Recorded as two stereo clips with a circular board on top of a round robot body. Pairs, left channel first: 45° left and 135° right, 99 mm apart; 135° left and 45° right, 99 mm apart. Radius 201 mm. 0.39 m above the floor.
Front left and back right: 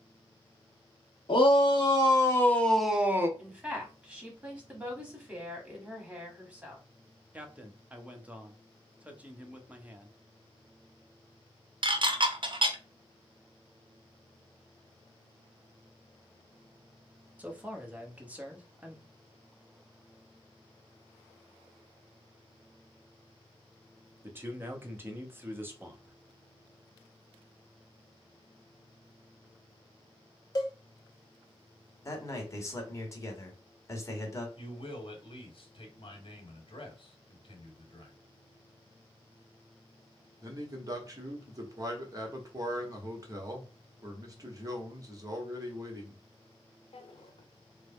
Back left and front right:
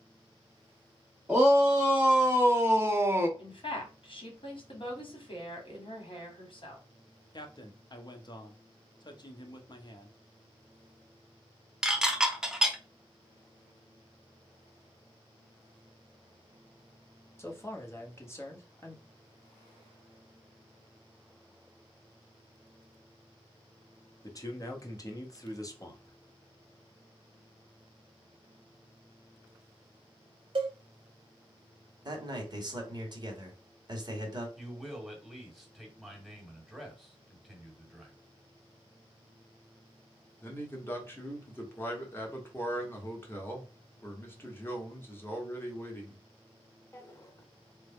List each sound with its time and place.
1.3 s a shout: 30° left, 1.2 m; by 3.3 s 95° right, 0.9 m
3.4 s a woman speaking: 150° left, 1.9 m
7.3 s a man speaking: 155° left, 1.1 m
11.8 s dishes clattering: 125° right, 0.9 m
17.4 s a man speaking: 165° left, 1.2 m
24.2 s a man speaking: 165° left, 1.2 m
30.6 s a cowbell: 10° right, 0.5 m
32.0 s a man speaking: 10° right, 1.5 m
34.6 s a man speaking: 45° left, 1.7 m
40.4 s a man speaking: 170° right, 1.5 m
46.9 s a drawer: 70° left, 0.6 m